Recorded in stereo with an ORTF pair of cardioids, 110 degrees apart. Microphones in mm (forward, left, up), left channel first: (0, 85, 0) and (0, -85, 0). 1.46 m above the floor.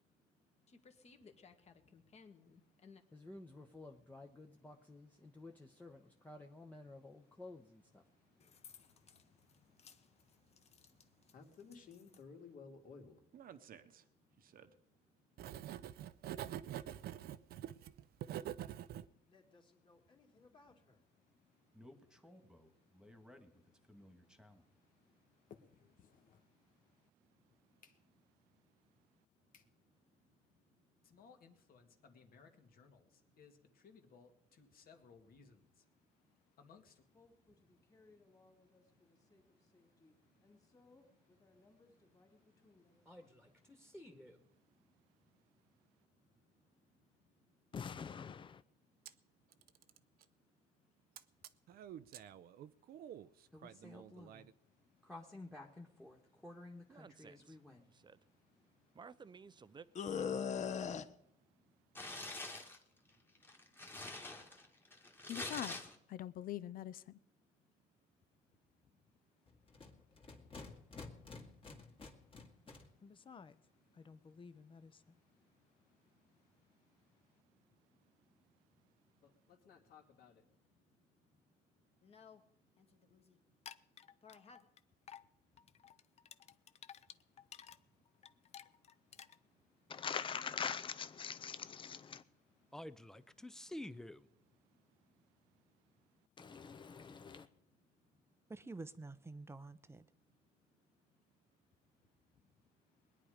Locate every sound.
0.7 s a woman speaking: 40° left, 1.9 m
3.1 s a man speaking: 10° left, 1.0 m
8.4 s keys jangling: 40° left, 1.0 m
11.3 s a man speaking: 50° left, 2.5 m
13.3 s a man speaking: 55° right, 1.1 m
15.4 s writing: 65° right, 0.6 m
19.3 s a man speaking: 30° left, 2.5 m
21.7 s a man speaking: 5° right, 1.8 m
25.5 s a finger snap: 50° left, 1.4 m
31.0 s a man speaking: 55° left, 2 m
37.1 s a woman speaking: 20° left, 2.5 m
43.0 s a man speaking: straight ahead, 1.7 m
47.7 s an explosion: 30° left, 0.5 m
49.0 s a camera shutter: 60° right, 0.7 m
51.7 s a man speaking: 65° right, 0.6 m
53.5 s a woman speaking: 5° left, 1.6 m
56.9 s a man speaking: 25° right, 0.6 m
60.0 s a scream: 40° left, 1.2 m
62.0 s tearing paper: 10° left, 1.8 m
65.3 s a woman speaking: 55° left, 0.6 m
69.5 s a rattle: 30° left, 2 m
73.0 s a woman speaking: 30° left, 0.9 m
79.2 s a man speaking: 65° left, 2.5 m
82.0 s a woman speaking: 35° left, 1.9 m
83.7 s a chime: 35° left, 0.6 m
89.9 s crumpling: 30° left, 0.5 m
92.7 s a man speaking: 5° left, 0.6 m
96.4 s frying: 30° left, 0.8 m
98.5 s a woman speaking: 15° right, 0.7 m